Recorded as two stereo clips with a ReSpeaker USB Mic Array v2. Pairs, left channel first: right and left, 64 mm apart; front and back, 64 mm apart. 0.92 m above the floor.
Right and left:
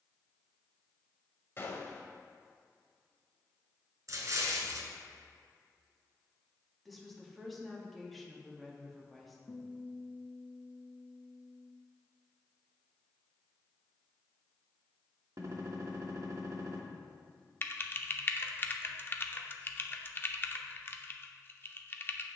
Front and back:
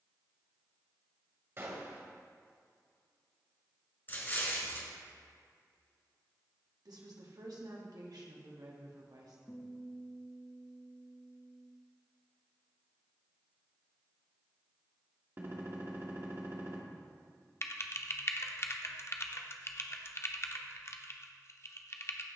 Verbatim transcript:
This was the first navigation of the Red River by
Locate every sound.
1.6 s a gunshot: 135° right, 1.2 m
4.1 s an explosion: 55° left, 1.9 m
6.8 s a woman speaking: straight behind, 1.6 m
9.5 s a guitar: 50° right, 1.2 m
15.4 s a gunshot: 125° left, 1.4 m
17.6 s typing on a keyboard: 40° right, 0.7 m